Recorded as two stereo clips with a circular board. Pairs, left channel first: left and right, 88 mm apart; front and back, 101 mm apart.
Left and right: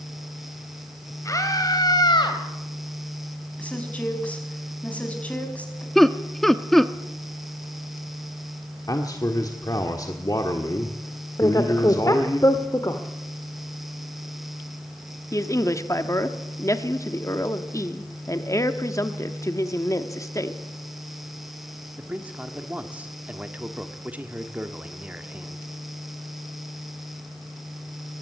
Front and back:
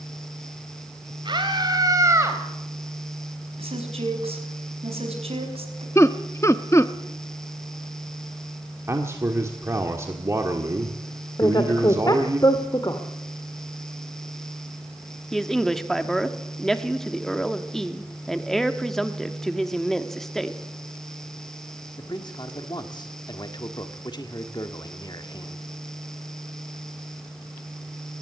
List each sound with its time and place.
1.2 s a scream: 140° left, 2.5 m; by 2.4 s 115° left, 2.5 m
3.6 s a woman speaking: 165° left, 4.5 m
6.0 s laughter: 5° left, 0.7 m
8.9 s a man speaking: 125° left, 1.4 m
11.4 s a woman speaking: 45° left, 1.5 m
15.3 s a man speaking: 85° left, 1.3 m
22.0 s a man speaking: 20° right, 1.5 m